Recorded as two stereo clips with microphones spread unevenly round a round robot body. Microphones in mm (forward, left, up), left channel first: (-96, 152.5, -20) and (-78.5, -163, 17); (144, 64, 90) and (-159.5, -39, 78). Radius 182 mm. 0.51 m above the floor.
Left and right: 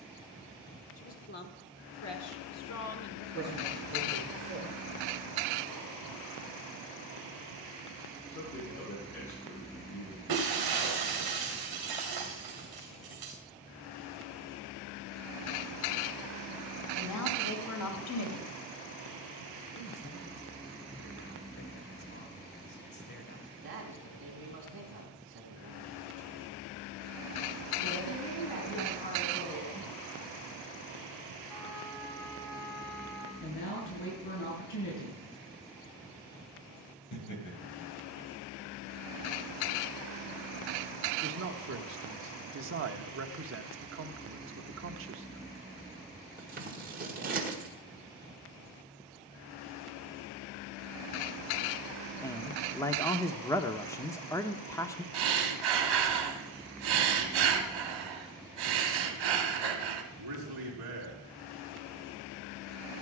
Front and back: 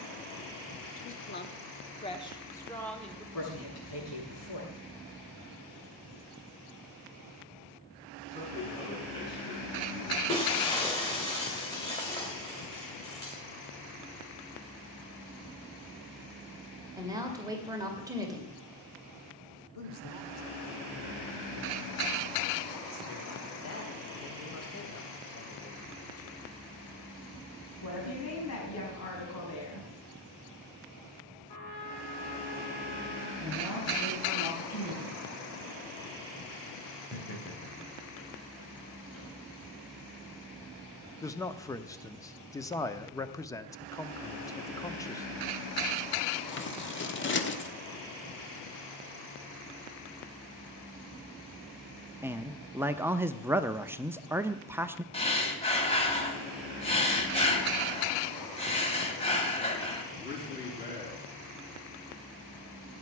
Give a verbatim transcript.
Just plump, fresh, strong, and refreshing. And now to wait for an opportunity. Whatever you mean that you have an article there. And now to wait for an opportunity. Does not, for instance, desire represent a component of the consciousness? And, like all his brother Russians, ardent, passionate... Grizzly bear.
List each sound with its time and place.
1.0 s a woman speaking: 45° left, 1.1 m; by 3.2 s 110° left, 1.9 m
3.3 s a man speaking: 40° left, 8 m
8.3 s a man speaking: 95° left, 7.5 m
10.3 s breaking glass: 60° right, 2.5 m
17.0 s a woman speaking: 120° left, 2.5 m
19.8 s a man speaking: 40° left, 1.8 m
23.5 s a man speaking: 25° right, 3.5 m
27.8 s a woman speaking: 60° left, 4.5 m
31.5 s a trumpet: straight ahead, 3.5 m
33.4 s a woman speaking: 75° left, 5.5 m
37.1 s laughter: 60° left, 3.5 m
41.2 s a man speaking: 60° right, 0.8 m
46.4 s scissors: 20° right, 1.3 m
52.2 s a man speaking: 135° left, 0.7 m
55.1 s breathing: 55° right, 1.6 m
60.2 s a man speaking: 40° right, 4 m